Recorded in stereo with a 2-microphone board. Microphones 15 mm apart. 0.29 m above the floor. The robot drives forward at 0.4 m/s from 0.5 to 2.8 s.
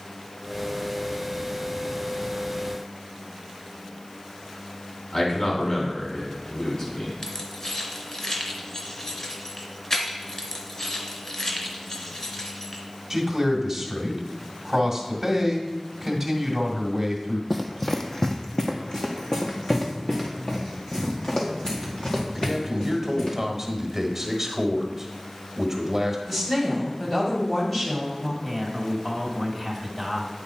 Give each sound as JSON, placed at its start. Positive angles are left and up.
{"t": 5.1, "sound": "a man speaking", "side_deg": 40, "distance_m": 1.8}
{"t": 7.2, "sound": "keys jangling", "side_deg": 40, "distance_m": 1.5}
{"t": 13.1, "sound": "a man speaking", "side_deg": -15, "distance_m": 1.9}
{"t": 17.5, "sound": "running footsteps", "side_deg": -5, "distance_m": 0.5}
{"t": 22.4, "sound": "a man speaking", "side_deg": -20, "distance_m": 1.2}
{"t": 26.3, "sound": "a woman speaking", "side_deg": 10, "distance_m": 1.4}
{"t": 28.4, "sound": "a man speaking", "side_deg": 5, "distance_m": 1.5}